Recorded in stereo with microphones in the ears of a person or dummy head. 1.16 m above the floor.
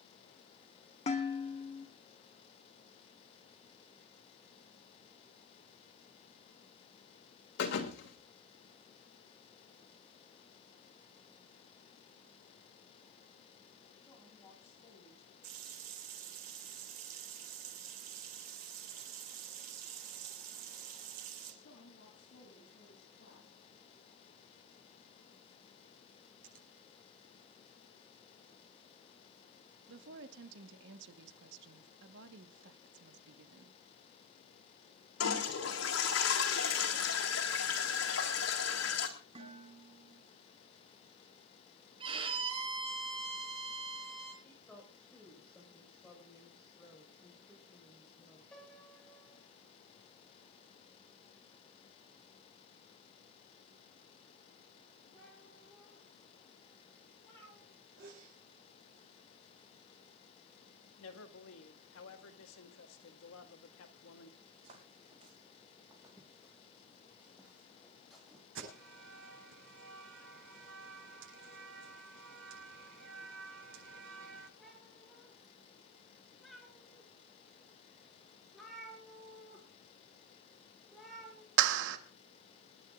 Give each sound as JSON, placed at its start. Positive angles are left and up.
{"t": 1.1, "sound": "dishes clattering", "side_deg": 30, "distance_m": 2.0}
{"t": 7.6, "sound": "a thud", "side_deg": 60, "distance_m": 2.5}
{"t": 14.0, "sound": "a woman speaking", "side_deg": 20, "distance_m": 7.5}
{"t": 15.4, "sound": "a running tap", "side_deg": -50, "distance_m": 3.0}
{"t": 21.6, "sound": "a woman speaking", "side_deg": 60, "distance_m": 7.5}
{"t": 26.4, "sound": "a finger snap", "side_deg": -50, "distance_m": 7.5}
{"t": 29.9, "sound": "a woman speaking", "side_deg": -60, "distance_m": 1.4}
{"t": 35.2, "sound": "a toilet flushing", "side_deg": 80, "distance_m": 3.5}
{"t": 39.4, "sound": "dishes clattering", "side_deg": -35, "distance_m": 5.5}
{"t": 42.0, "sound": "a violin", "side_deg": -30, "distance_m": 4.0}
{"t": 44.4, "sound": "a woman speaking", "side_deg": 10, "distance_m": 5.5}
{"t": 48.5, "sound": "a piano", "side_deg": 10, "distance_m": 3.5}
{"t": 55.1, "sound": "a cat meowing", "side_deg": 20, "distance_m": 9.0}
{"t": 58.0, "sound": "a sneeze", "side_deg": -65, "distance_m": 5.5}
{"t": 61.0, "sound": "a man speaking", "side_deg": 70, "distance_m": 2.0}
{"t": 64.4, "sound": "footsteps", "side_deg": -45, "distance_m": 3.0}
{"t": 68.5, "sound": "an alarm", "side_deg": -75, "distance_m": 10.0}
{"t": 74.6, "sound": "a cat meowing", "side_deg": 5, "distance_m": 4.5}
{"t": 81.6, "sound": "a clap", "side_deg": -70, "distance_m": 1.3}